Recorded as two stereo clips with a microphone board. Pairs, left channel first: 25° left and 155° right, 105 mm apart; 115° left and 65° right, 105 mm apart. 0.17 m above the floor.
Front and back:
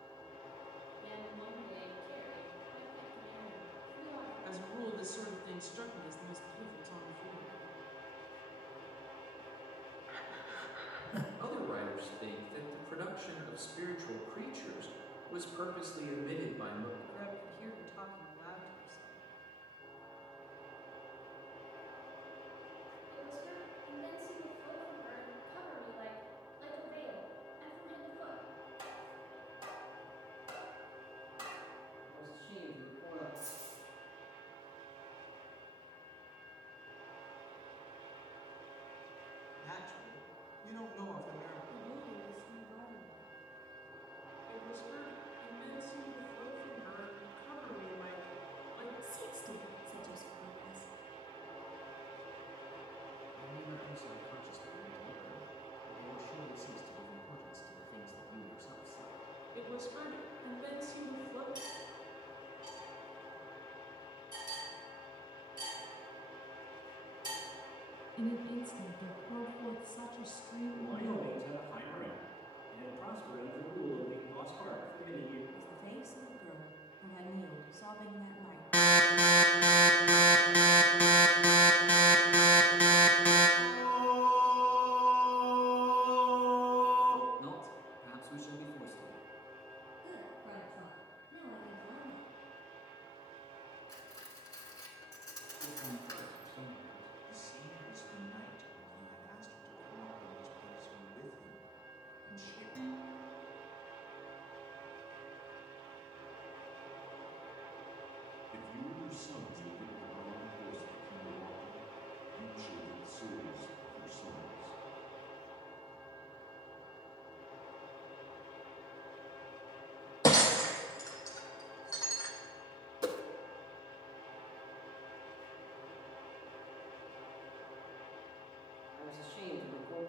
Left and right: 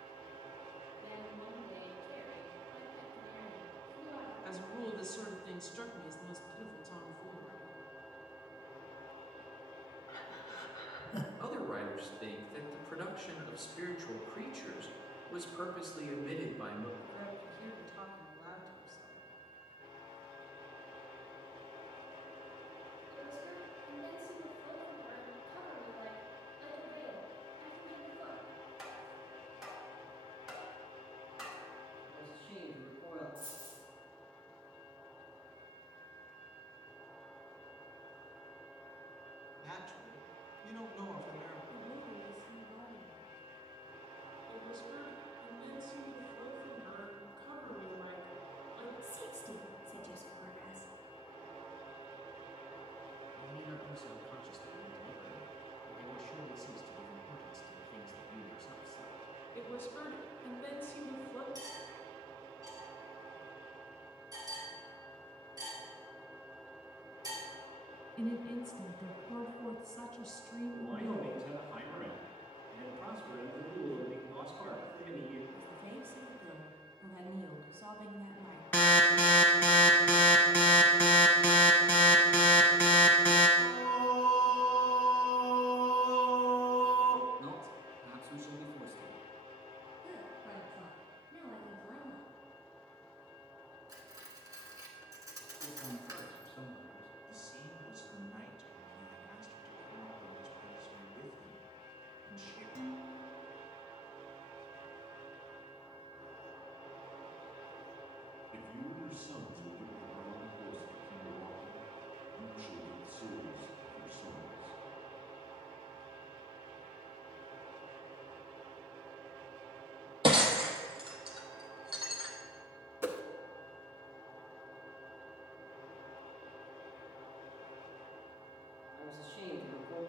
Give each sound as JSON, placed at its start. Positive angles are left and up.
{"t": 1.0, "sound": "a woman speaking", "azimuth_deg": -125, "distance_m": 3.0}
{"t": 4.4, "sound": "a woman speaking", "azimuth_deg": -165, "distance_m": 1.9}
{"t": 10.1, "sound": "breathing", "azimuth_deg": 145, "distance_m": 1.0}
{"t": 11.4, "sound": "a man speaking", "azimuth_deg": -155, "distance_m": 2.0}
{"t": 17.0, "sound": "a woman speaking", "azimuth_deg": -40, "distance_m": 2.0}
{"t": 23.1, "sound": "a woman speaking", "azimuth_deg": -100, "distance_m": 3.5}
{"t": 28.8, "sound": "tapping", "azimuth_deg": -150, "distance_m": 2.5}
{"t": 32.0, "sound": "a man speaking", "azimuth_deg": 180, "distance_m": 2.5}
{"t": 33.4, "sound": "a dropped coin", "azimuth_deg": -105, "distance_m": 3.0}
{"t": 39.6, "sound": "a woman speaking", "azimuth_deg": 10, "distance_m": 1.6}
{"t": 41.7, "sound": "a woman speaking", "azimuth_deg": -110, "distance_m": 3.0}
{"t": 44.5, "sound": "a woman speaking", "azimuth_deg": -50, "distance_m": 3.0}
{"t": 49.0, "sound": "a woman speaking", "azimuth_deg": 180, "distance_m": 3.0}
{"t": 53.4, "sound": "a man speaking", "azimuth_deg": 40, "distance_m": 1.3}
{"t": 59.5, "sound": "a woman speaking", "azimuth_deg": 170, "distance_m": 1.3}
{"t": 61.5, "sound": "cutlery clinking", "azimuth_deg": -115, "distance_m": 2.5}
{"t": 68.2, "sound": "a woman speaking", "azimuth_deg": 30, "distance_m": 1.7}
{"t": 70.7, "sound": "a man speaking", "azimuth_deg": 5, "distance_m": 1.7}
{"t": 75.5, "sound": "a woman speaking", "azimuth_deg": -15, "distance_m": 1.3}
{"t": 78.7, "sound": "an alarm", "azimuth_deg": 70, "distance_m": 1.3}
{"t": 83.6, "sound": "singing", "azimuth_deg": 90, "distance_m": 1.0}
{"t": 87.4, "sound": "a man speaking", "azimuth_deg": -20, "distance_m": 1.3}
{"t": 90.0, "sound": "a woman speaking", "azimuth_deg": -170, "distance_m": 2.5}
{"t": 93.9, "sound": "cutlery clinking", "azimuth_deg": -20, "distance_m": 1.2}
{"t": 95.6, "sound": "a man speaking", "azimuth_deg": 180, "distance_m": 2.5}
{"t": 97.3, "sound": "a man speaking", "azimuth_deg": 10, "distance_m": 1.6}
{"t": 102.8, "sound": "dishes clattering", "azimuth_deg": 80, "distance_m": 0.9}
{"t": 108.5, "sound": "a man speaking", "azimuth_deg": -130, "distance_m": 1.8}
{"t": 114.3, "sound": "a thud", "azimuth_deg": -75, "distance_m": 1.3}
{"t": 120.2, "sound": "breaking glass", "azimuth_deg": -35, "distance_m": 1.3}
{"t": 123.0, "sound": "a whoosh", "azimuth_deg": -130, "distance_m": 0.6}
{"t": 128.9, "sound": "a man speaking", "azimuth_deg": -105, "distance_m": 3.0}